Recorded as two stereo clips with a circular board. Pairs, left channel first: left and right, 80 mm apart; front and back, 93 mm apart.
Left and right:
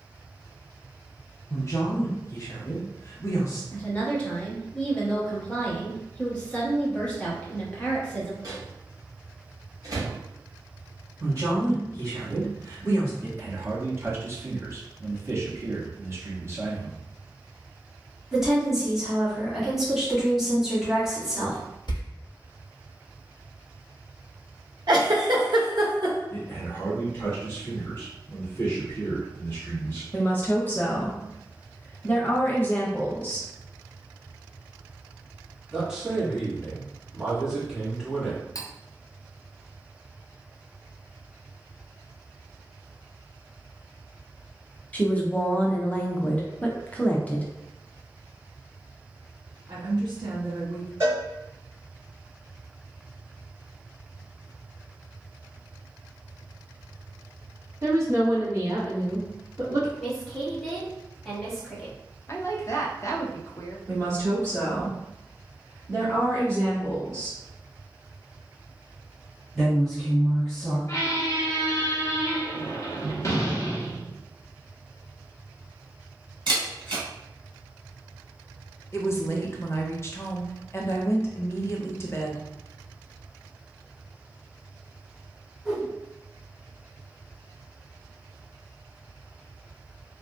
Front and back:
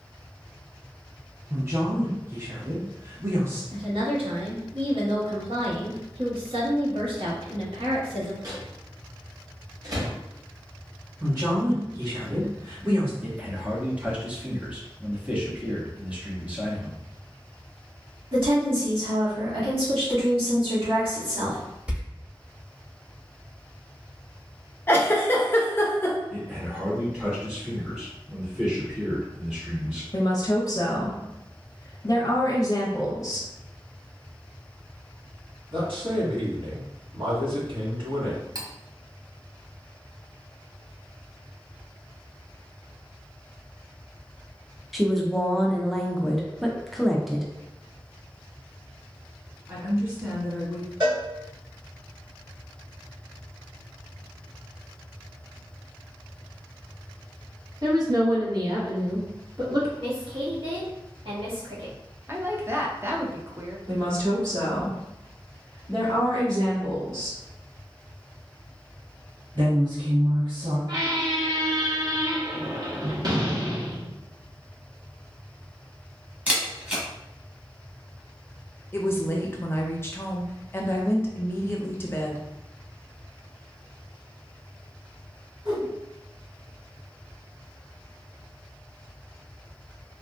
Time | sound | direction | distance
1.5 | a man speaking | 125° left | 0.7 m
3.7 | a woman speaking | 165° left | 1.1 m
8.4 | a microwave | 135° right | 1.2 m
11.2 | a man speaking | 140° right | 1.9 m
13.2 | a man speaking | 115° right | 0.8 m
18.3 | a woman speaking | 175° right | 1.6 m
21.9 | a door slam | 105° left | 0.8 m
24.9 | a giggle | 65° right | 0.7 m
26.3 | a man speaking | 105° left | 1.0 m
30.1 | a woman speaking | 30° left | 0.7 m
35.7 | a man speaking | 170° right | 1.6 m
38.5 | cutlery clinking | 130° left | 0.5 m
44.9 | a woman speaking | 90° left | 0.5 m
49.7 | a woman speaking | 115° right | 1.5 m
51.0 | a cowbell | 140° right | 1.9 m
57.8 | a woman speaking | 140° right | 1.0 m
60.0 | a woman speaking | 175° left | 1.4 m
62.3 | a woman speaking | 125° left | 0.6 m
63.9 | a woman speaking | 135° right | 1.8 m
69.5 | a woman speaking | 175° left | 1.0 m
70.9 | a squeak | 140° left | 0.8 m
76.5 | a camera shutter | 105° right | 1.2 m
78.9 | a woman speaking | 50° left | 0.6 m
85.7 | a whoosh | 170° right | 1.8 m